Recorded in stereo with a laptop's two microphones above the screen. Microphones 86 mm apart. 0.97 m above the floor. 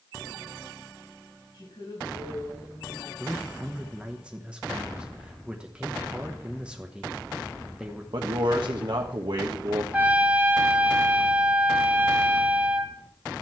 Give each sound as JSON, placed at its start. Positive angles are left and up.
{"t": 1.5, "sound": "a woman speaking", "side_deg": 75, "distance_m": 6.0}
{"t": 3.2, "sound": "a man speaking", "side_deg": -10, "distance_m": 0.9}
{"t": 8.1, "sound": "a man speaking", "side_deg": -60, "distance_m": 1.1}
{"t": 9.9, "sound": "a trumpet", "side_deg": -20, "distance_m": 1.2}